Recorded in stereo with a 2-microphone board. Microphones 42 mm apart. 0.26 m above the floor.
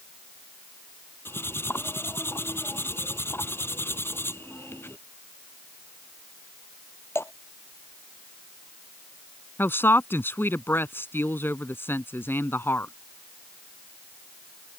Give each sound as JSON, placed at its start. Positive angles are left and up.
{"t": 1.2, "sound": "cutlery clinking", "side_deg": 65}
{"t": 7.2, "sound": "dripping", "side_deg": 80}
{"t": 9.6, "sound": "a woman speaking", "side_deg": 60}